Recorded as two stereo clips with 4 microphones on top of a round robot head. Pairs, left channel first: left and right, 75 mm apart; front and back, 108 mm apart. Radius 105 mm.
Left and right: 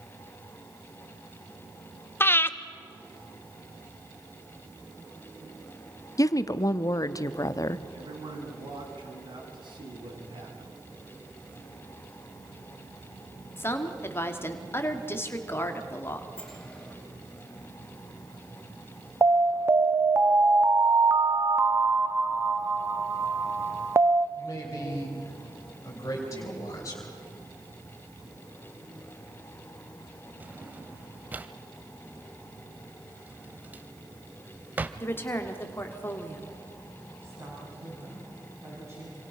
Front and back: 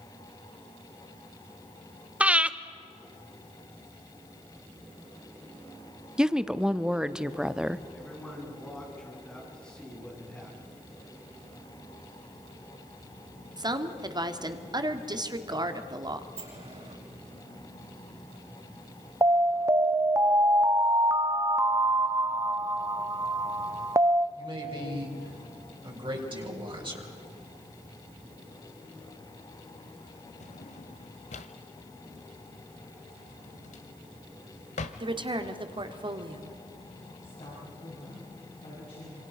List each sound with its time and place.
2.2 s breathing: 115° left, 0.9 m
6.2 s a woman speaking: 100° left, 0.9 m
7.9 s a man speaking: 80° right, 5 m
13.6 s a woman speaking: 140° left, 1.8 m
16.4 s a sliding door: 165° left, 8 m
19.2 s an alarm: 130° right, 0.9 m
24.4 s a man speaking: 140° left, 3.5 m
30.4 s a drawer: 20° right, 0.8 m
35.0 s a woman speaking: 150° left, 1.8 m
37.2 s a woman speaking: 40° right, 6 m